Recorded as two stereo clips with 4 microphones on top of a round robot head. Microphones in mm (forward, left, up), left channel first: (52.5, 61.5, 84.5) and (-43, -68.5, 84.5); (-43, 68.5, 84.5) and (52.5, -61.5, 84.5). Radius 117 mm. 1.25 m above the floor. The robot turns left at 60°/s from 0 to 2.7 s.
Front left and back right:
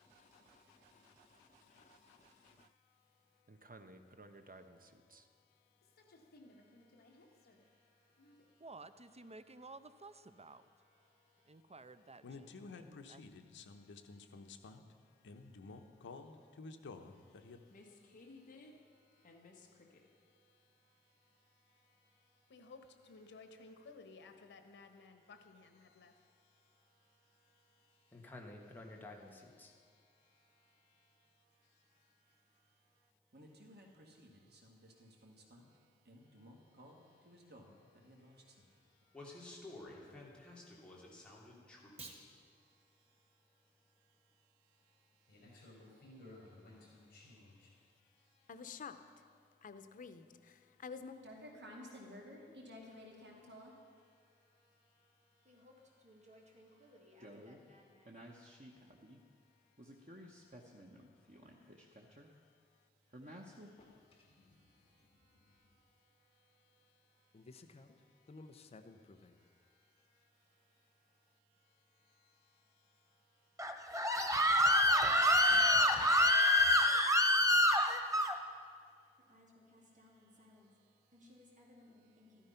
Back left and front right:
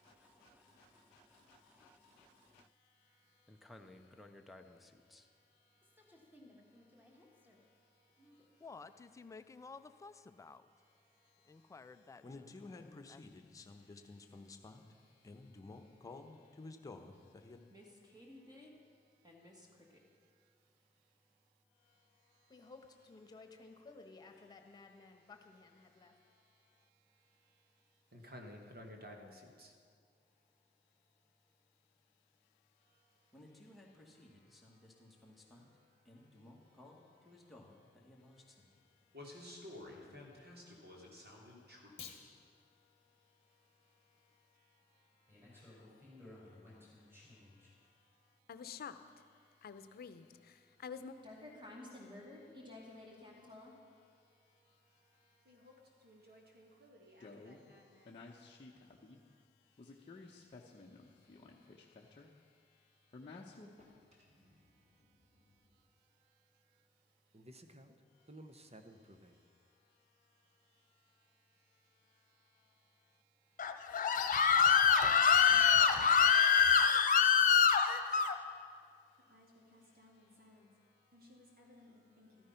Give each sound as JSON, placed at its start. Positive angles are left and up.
{"t": 3.5, "sound": "a man speaking", "azimuth_deg": -145, "distance_m": 1.0}
{"t": 5.8, "sound": "a woman speaking", "azimuth_deg": 25, "distance_m": 1.9}
{"t": 8.6, "sound": "a woman speaking", "azimuth_deg": -165, "distance_m": 0.6}
{"t": 12.2, "sound": "a man speaking", "azimuth_deg": 55, "distance_m": 1.0}
{"t": 17.7, "sound": "a woman speaking", "azimuth_deg": 15, "distance_m": 1.7}
{"t": 22.5, "sound": "a woman speaking", "azimuth_deg": 60, "distance_m": 1.2}
{"t": 28.1, "sound": "a man speaking", "azimuth_deg": -25, "distance_m": 1.6}
{"t": 33.3, "sound": "a man speaking", "azimuth_deg": -145, "distance_m": 2.0}
{"t": 39.1, "sound": "a man speaking", "azimuth_deg": -30, "distance_m": 3.0}
{"t": 42.0, "sound": "a clunk", "azimuth_deg": 180, "distance_m": 1.5}
{"t": 45.3, "sound": "a man speaking", "azimuth_deg": 20, "distance_m": 5.0}
{"t": 48.5, "sound": "a woman speaking", "azimuth_deg": 95, "distance_m": 0.7}
{"t": 51.2, "sound": "a woman speaking", "azimuth_deg": -115, "distance_m": 2.5}
{"t": 55.5, "sound": "a woman speaking", "azimuth_deg": -80, "distance_m": 2.0}
{"t": 57.2, "sound": "a man speaking", "azimuth_deg": -175, "distance_m": 0.9}
{"t": 63.8, "sound": "a drawer", "azimuth_deg": -5, "distance_m": 1.9}
{"t": 67.3, "sound": "a man speaking", "azimuth_deg": 0, "distance_m": 0.9}
{"t": 73.6, "sound": "a scream", "azimuth_deg": 160, "distance_m": 1.2}
{"t": 79.2, "sound": "a woman speaking", "azimuth_deg": -85, "distance_m": 3.0}